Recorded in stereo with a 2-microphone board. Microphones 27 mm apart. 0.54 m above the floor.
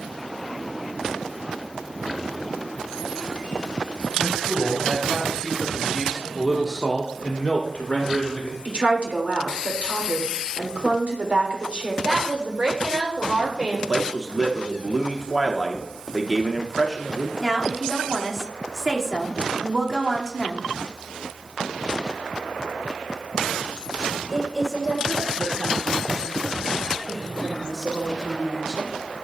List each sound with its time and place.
4.2 s a man speaking: 30° right (ahead or behind), 3 m; by 8.6 s 50° left (ahead or behind), 2 m
8.7 s a woman speaking: 45° right (ahead or behind), 1.8 m
12.0 s a woman speaking: 60° right (ahead or behind), 1.9 m
13.7 s a man speaking: 10° left (ahead or behind), 0.9 m
17.4 s a woman speaking: 10° left (ahead or behind), 1.4 m
24.3 s a woman speaking: centre (ahead or behind), 2.5 m